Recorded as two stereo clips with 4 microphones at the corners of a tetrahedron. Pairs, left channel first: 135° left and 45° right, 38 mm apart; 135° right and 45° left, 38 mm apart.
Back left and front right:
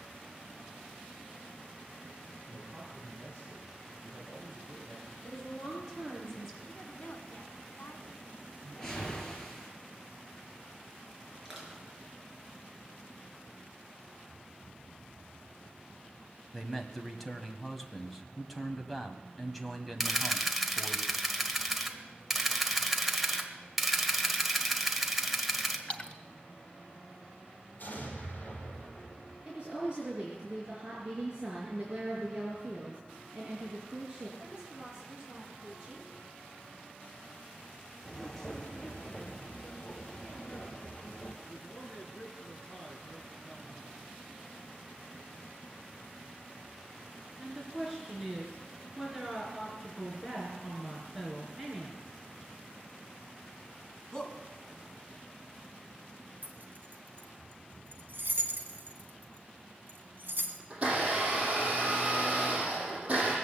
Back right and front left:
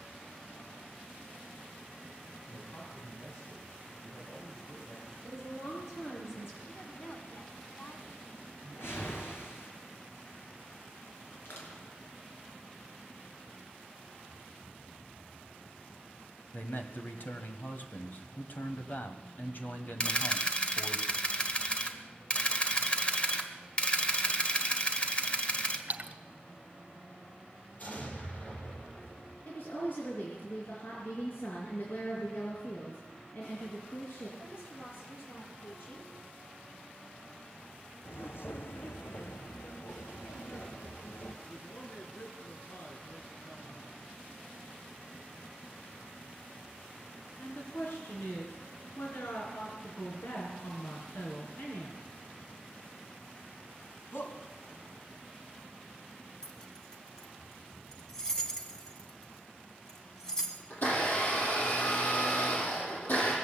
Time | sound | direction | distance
2.5 | a man speaking | 115° right | 3.5 m
5.2 | a woman speaking | 135° right | 8.5 m
6.6 | a woman speaking | 175° left | 3.5 m
8.6 | a whoosh | 150° right | 4 m
11.4 | crushing | 130° right | 6 m
16.5 | a man speaking | 140° right | 1.9 m
20.0 | a camera shutter | 135° right | 1.5 m
25.9 | a splash | 80° left | 1.1 m
27.8 | an explosion | straight behind | 4.5 m
29.4 | a woman speaking | 110° right | 4.5 m
34.4 | a woman speaking | 115° right | 8 m
38.0 | footsteps | 150° right | 1.0 m
41.4 | a man speaking | 150° right | 5 m
47.4 | a woman speaking | 125° right | 4.5 m
54.1 | a shout | 155° right | 3.5 m
56.4 | keys jangling | 65° right | 1.9 m
60.7 | a blender | 105° right | 8 m